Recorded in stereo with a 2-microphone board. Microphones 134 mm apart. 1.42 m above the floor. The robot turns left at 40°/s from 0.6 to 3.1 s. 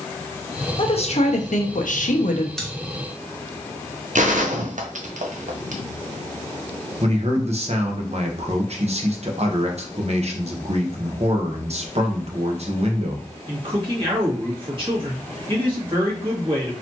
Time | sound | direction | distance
0.8 | a woman speaking | 135° left | 0.8 m
2.6 | a pop | 5° left (ahead or behind) | 1.0 m
4.2 | a gunshot | 70° right (ahead or behind) | 0.7 m
7.0 | a man speaking | 55° right (ahead or behind) | 0.9 m
13.5 | a man speaking | 40° right (ahead or behind) | 1.9 m